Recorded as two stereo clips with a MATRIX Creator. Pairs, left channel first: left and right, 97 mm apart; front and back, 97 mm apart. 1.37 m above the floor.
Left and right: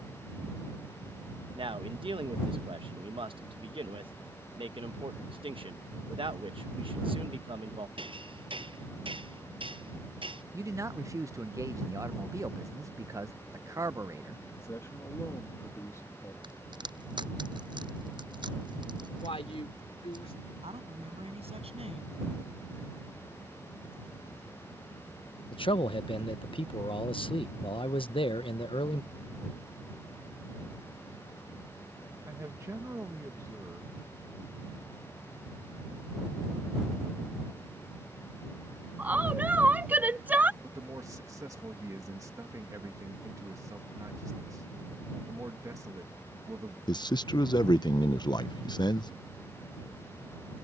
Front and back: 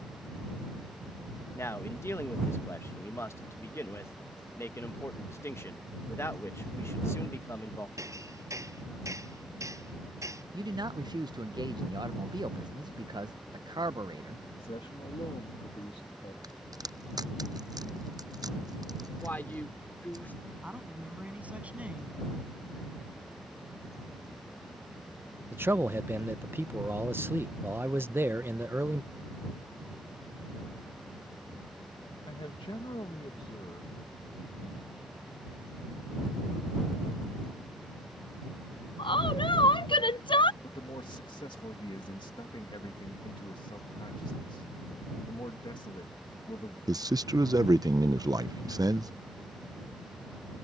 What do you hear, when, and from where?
1.6 s a man speaking: 60° right
8.0 s hammering: 120° right
10.5 s a man speaking: 145° right
14.6 s a man speaking: 30° left
16.4 s a crack: 130° right
19.2 s a woman speaking: 70° left
20.6 s a man speaking: 105° right
25.5 s a man speaking: 115° left
32.3 s a man speaking: 30° right
39.0 s a woman speaking: 20° right
40.6 s a man speaking: 35° right
46.9 s a man speaking: 130° left